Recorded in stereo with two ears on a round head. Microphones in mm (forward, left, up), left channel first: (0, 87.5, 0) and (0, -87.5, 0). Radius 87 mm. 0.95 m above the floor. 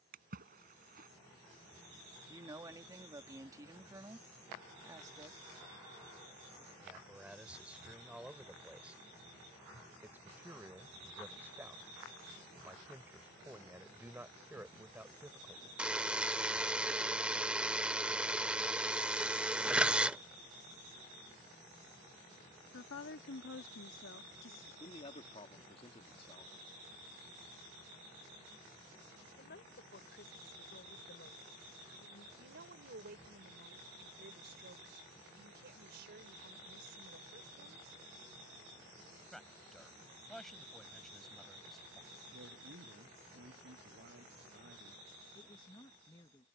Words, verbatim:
Do you know anything about the Antietam, Colonel? Asked Dick. The apparatus is strewn all over the place. Its material is rather stout. My pincers pulling at it do not tear it without difficulty. Her father composed himself. Any other problem presented itself. The night before Christmas is always the most. You know when you awaken in the night and hear the strokes, and you can't be sure you haven't missed some of the first ones? That dark. Why should the boy mention his mother at this point? Lord Ingram only thinks wild society. It was not merely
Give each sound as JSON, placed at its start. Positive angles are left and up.
{"t": 0.1, "sound": "a splash", "side_deg": -50}
{"t": 2.3, "sound": "a woman speaking", "side_deg": -20}
{"t": 6.8, "sound": "a man speaking", "side_deg": -5}
{"t": 10.0, "sound": "a man speaking", "side_deg": -10}
{"t": 15.8, "sound": "a buzzer", "side_deg": -5}
{"t": 22.7, "sound": "a woman speaking", "side_deg": 70}
{"t": 24.8, "sound": "a man speaking", "side_deg": 30}
{"t": 29.4, "sound": "a woman speaking", "side_deg": 55}
{"t": 32.4, "sound": "a woman speaking", "side_deg": -55}
{"t": 39.3, "sound": "a man speaking", "side_deg": 0}
{"t": 42.3, "sound": "a man speaking", "side_deg": -60}
{"t": 45.4, "sound": "a woman speaking", "side_deg": 20}